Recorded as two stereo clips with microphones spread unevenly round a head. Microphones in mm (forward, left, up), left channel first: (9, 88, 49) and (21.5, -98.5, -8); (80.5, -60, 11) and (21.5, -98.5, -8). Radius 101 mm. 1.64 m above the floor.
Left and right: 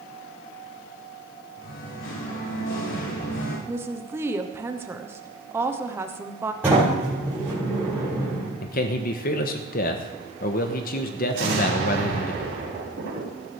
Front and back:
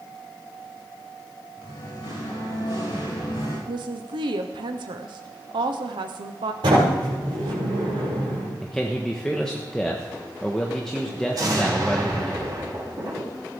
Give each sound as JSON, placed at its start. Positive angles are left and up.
{"t": 1.6, "sound": "singing", "azimuth_deg": 70, "distance_m": 6.0}
{"t": 3.7, "sound": "a woman speaking", "azimuth_deg": -165, "distance_m": 0.9}
{"t": 6.6, "sound": "a sliding door", "azimuth_deg": -170, "distance_m": 6.5}
{"t": 8.6, "sound": "a man speaking", "azimuth_deg": 110, "distance_m": 1.0}
{"t": 11.3, "sound": "an explosion", "azimuth_deg": -120, "distance_m": 4.5}